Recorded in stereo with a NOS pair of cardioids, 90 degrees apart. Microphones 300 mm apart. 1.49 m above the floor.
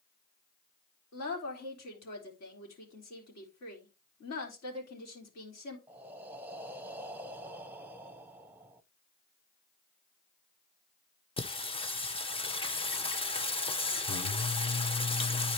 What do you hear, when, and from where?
1.1 s a woman speaking: 55° left, 3.5 m
5.9 s breathing: 5° right, 1.0 m
11.4 s singing: 20° left, 0.9 m